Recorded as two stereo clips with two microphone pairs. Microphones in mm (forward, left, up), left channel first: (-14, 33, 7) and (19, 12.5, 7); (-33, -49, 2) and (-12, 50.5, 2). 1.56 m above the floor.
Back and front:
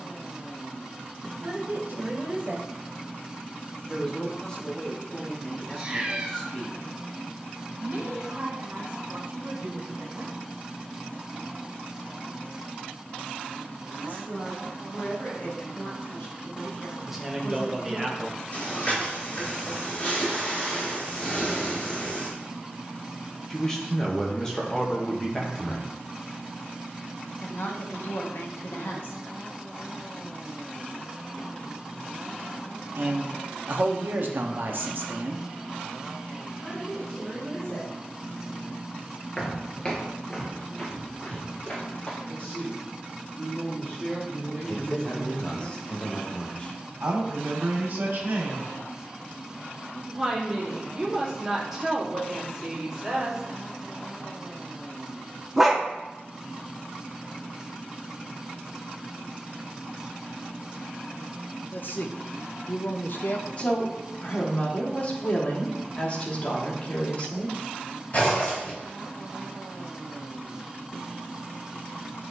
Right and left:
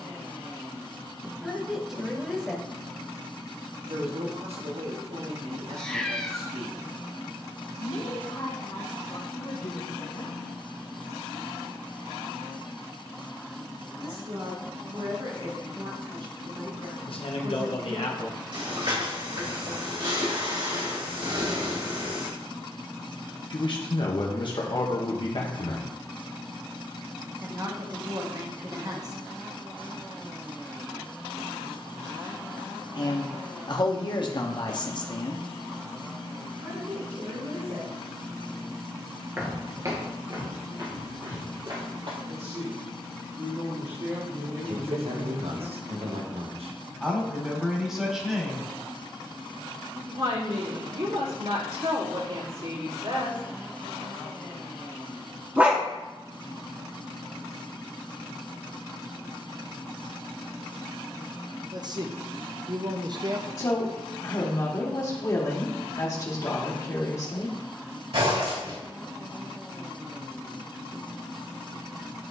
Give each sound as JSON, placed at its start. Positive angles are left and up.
{"t": 1.4, "sound": "a woman speaking", "azimuth_deg": -5, "distance_m": 1.6}
{"t": 3.9, "sound": "a man speaking", "azimuth_deg": 75, "distance_m": 1.1}
{"t": 5.7, "sound": "a cat meowing", "azimuth_deg": -35, "distance_m": 0.9}
{"t": 7.8, "sound": "a woman speaking", "azimuth_deg": -75, "distance_m": 1.4}
{"t": 14.0, "sound": "a woman speaking", "azimuth_deg": 105, "distance_m": 3.0}
{"t": 17.1, "sound": "a man speaking", "azimuth_deg": -115, "distance_m": 1.0}
{"t": 18.5, "sound": "breathing", "azimuth_deg": 100, "distance_m": 3.0}
{"t": 23.5, "sound": "a man speaking", "azimuth_deg": -140, "distance_m": 0.9}
{"t": 27.4, "sound": "a woman speaking", "azimuth_deg": 130, "distance_m": 1.3}
{"t": 33.0, "sound": "a man speaking", "azimuth_deg": -60, "distance_m": 0.9}
{"t": 36.6, "sound": "a woman speaking", "azimuth_deg": 85, "distance_m": 2.5}
{"t": 39.4, "sound": "footsteps", "azimuth_deg": 90, "distance_m": 1.6}
{"t": 42.2, "sound": "a man speaking", "azimuth_deg": 100, "distance_m": 2.5}
{"t": 44.7, "sound": "a man speaking", "azimuth_deg": 85, "distance_m": 1.2}
{"t": 47.0, "sound": "a man speaking", "azimuth_deg": -5, "distance_m": 1.7}
{"t": 50.0, "sound": "a woman speaking", "azimuth_deg": 45, "distance_m": 2.5}
{"t": 55.6, "sound": "a dog barking", "azimuth_deg": 35, "distance_m": 1.1}
{"t": 61.7, "sound": "a man speaking", "azimuth_deg": 120, "distance_m": 0.7}
{"t": 63.6, "sound": "a woman speaking", "azimuth_deg": -160, "distance_m": 1.6}
{"t": 68.1, "sound": "a zipper", "azimuth_deg": 95, "distance_m": 3.5}